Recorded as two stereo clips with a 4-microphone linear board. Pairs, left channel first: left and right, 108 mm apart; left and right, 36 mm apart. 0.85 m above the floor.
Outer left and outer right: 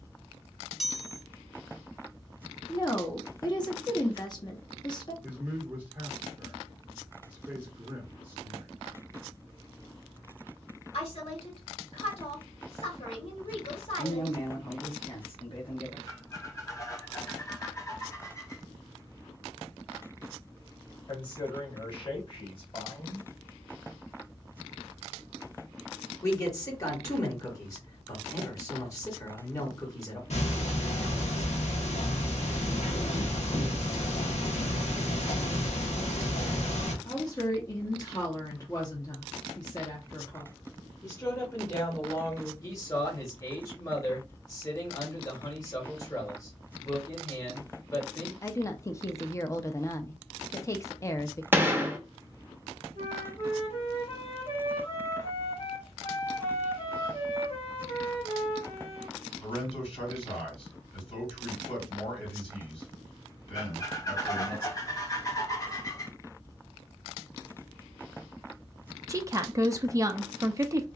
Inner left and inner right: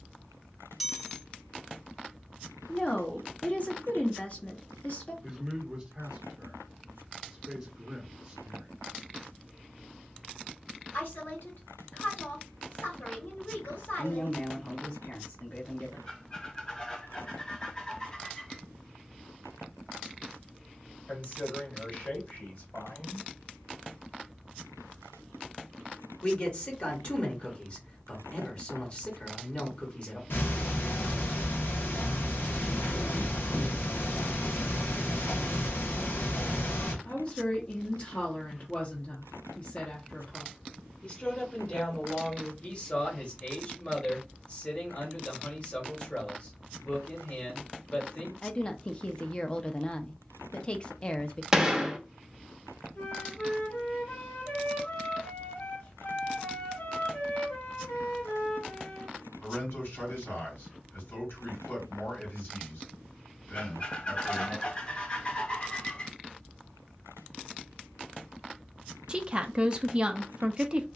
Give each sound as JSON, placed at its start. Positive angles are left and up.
{"t": 0.8, "sound": "a chime", "side_deg": 0, "distance_m": 1.0}
{"t": 2.7, "sound": "a woman speaking", "side_deg": 40, "distance_m": 1.0}
{"t": 5.2, "sound": "a man speaking", "side_deg": -20, "distance_m": 1.0}
{"t": 10.9, "sound": "a woman speaking", "side_deg": 60, "distance_m": 2.0}
{"t": 14.0, "sound": "a man speaking", "side_deg": 50, "distance_m": 1.3}
{"t": 16.1, "sound": "a squeak", "side_deg": 30, "distance_m": 0.8}
{"t": 21.1, "sound": "a man speaking", "side_deg": 50, "distance_m": 2.0}
{"t": 26.2, "sound": "a man speaking", "side_deg": 30, "distance_m": 1.6}
{"t": 30.3, "sound": "ticking", "side_deg": 80, "distance_m": 0.9}
{"t": 37.0, "sound": "a woman speaking", "side_deg": 35, "distance_m": 1.0}
{"t": 41.0, "sound": "a woman speaking", "side_deg": 30, "distance_m": 1.5}
{"t": 42.6, "sound": "a man speaking", "side_deg": 30, "distance_m": 1.7}
{"t": 48.4, "sound": "a woman speaking", "side_deg": 25, "distance_m": 0.5}
{"t": 51.5, "sound": "a gunshot", "side_deg": -20, "distance_m": 0.8}
{"t": 53.0, "sound": "a flute", "side_deg": 55, "distance_m": 1.3}
{"t": 59.4, "sound": "a man speaking", "side_deg": 70, "distance_m": 3.0}
{"t": 63.5, "sound": "a squeak", "side_deg": 30, "distance_m": 0.8}
{"t": 69.1, "sound": "a woman speaking", "side_deg": -30, "distance_m": 0.5}